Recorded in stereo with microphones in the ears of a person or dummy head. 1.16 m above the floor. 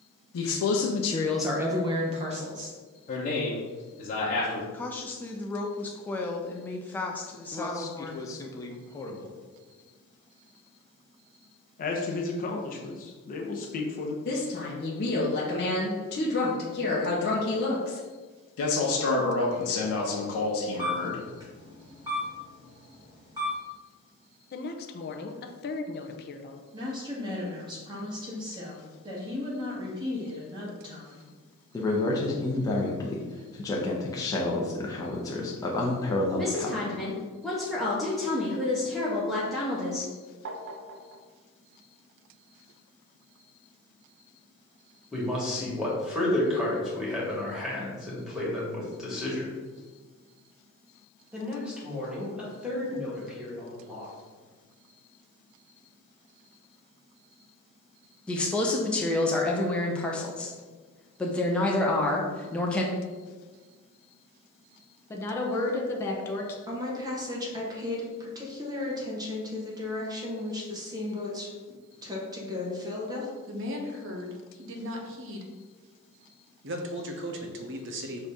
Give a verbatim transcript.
The explosive materials are everywhere in parcels. Her name is I have to. Cautiously, the rope was coiled and made fast to the saddle horn. It was simply horrible. As to his accomplishments, they will speak for them. This time he reeled like a man too drunk to care how drunk he looks. Guess I'll start her up and send out some calls he murdered. The next morning, a third note appeared on. Master Meadowmouse promised himself that he would not repeat it another time. They reverted invariably to gigantic shells and howitzers of unparalleled Missus power. Missus Hyndman, once for all, do tell me who this terrible Black Donald is. We must see what further cards we have in our hands and play them with decision. The next morning, a third note appeared on the block. The explosive materials are everywhere in parcels, but there neither are, nor can... But not a word of the back door. On my passage, I paid particular attention to the direction in which the steamboats took to go to Philadelphia. The man heard. He did not heed. You have told your coachman to leave the city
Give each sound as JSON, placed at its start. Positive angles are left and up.
{"t": 0.3, "sound": "a man speaking", "side_deg": 85, "distance_m": 0.8}
{"t": 3.1, "sound": "a man speaking", "side_deg": 40, "distance_m": 0.8}
{"t": 4.7, "sound": "a woman speaking", "side_deg": 5, "distance_m": 0.5}
{"t": 7.5, "sound": "a man speaking", "side_deg": 20, "distance_m": 0.8}
{"t": 11.8, "sound": "a man speaking", "side_deg": 40, "distance_m": 0.7}
{"t": 14.2, "sound": "a woman speaking", "side_deg": 50, "distance_m": 0.8}
{"t": 18.6, "sound": "a man speaking", "side_deg": 70, "distance_m": 1.0}
{"t": 20.8, "sound": "a camera shutter", "side_deg": -20, "distance_m": 2.0}
{"t": 24.5, "sound": "a woman speaking", "side_deg": 45, "distance_m": 0.5}
{"t": 26.7, "sound": "a woman speaking", "side_deg": -25, "distance_m": 1.8}
{"t": 31.7, "sound": "a man speaking", "side_deg": 20, "distance_m": 0.6}
{"t": 36.4, "sound": "a woman speaking", "side_deg": -5, "distance_m": 0.7}
{"t": 40.5, "sound": "tapping", "side_deg": -70, "distance_m": 0.6}
{"t": 45.1, "sound": "a man speaking", "side_deg": -5, "distance_m": 1.2}
{"t": 51.3, "sound": "a woman speaking", "side_deg": -5, "distance_m": 1.6}
{"t": 58.3, "sound": "a man speaking", "side_deg": 5, "distance_m": 0.5}
{"t": 65.1, "sound": "a woman speaking", "side_deg": 15, "distance_m": 0.6}
{"t": 66.7, "sound": "a woman speaking", "side_deg": -20, "distance_m": 0.8}
{"t": 73.5, "sound": "a woman speaking", "side_deg": -70, "distance_m": 0.8}
{"t": 76.6, "sound": "a man speaking", "side_deg": -60, "distance_m": 0.6}